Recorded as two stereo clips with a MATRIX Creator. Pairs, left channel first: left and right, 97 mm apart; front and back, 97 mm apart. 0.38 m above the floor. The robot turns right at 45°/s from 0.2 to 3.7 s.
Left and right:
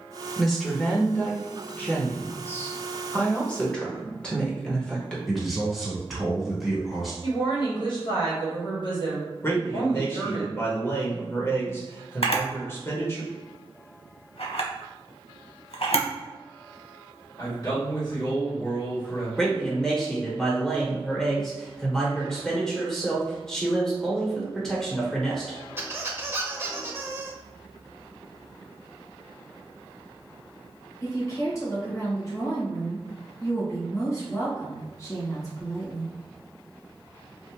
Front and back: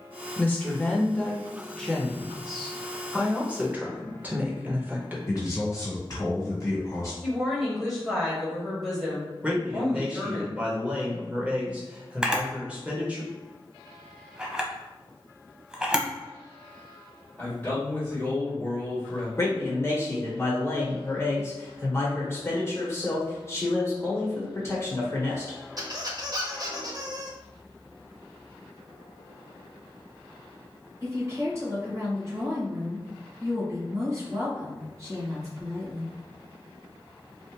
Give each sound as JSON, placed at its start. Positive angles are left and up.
{"t": 0.4, "sound": "a woman speaking", "azimuth_deg": 0, "distance_m": 0.8}
{"t": 5.3, "sound": "a man speaking", "azimuth_deg": 0, "distance_m": 1.5}
{"t": 7.2, "sound": "a woman speaking", "azimuth_deg": 90, "distance_m": 1.8}
{"t": 9.4, "sound": "a man speaking", "azimuth_deg": 120, "distance_m": 0.9}
{"t": 12.2, "sound": "a camera shutter", "azimuth_deg": 100, "distance_m": 0.7}
{"t": 17.4, "sound": "a man speaking", "azimuth_deg": 55, "distance_m": 1.6}
{"t": 19.4, "sound": "a man speaking", "azimuth_deg": 10, "distance_m": 1.1}
{"t": 25.8, "sound": "a squeak", "azimuth_deg": -150, "distance_m": 0.6}
{"t": 31.0, "sound": "a woman speaking", "azimuth_deg": 130, "distance_m": 1.5}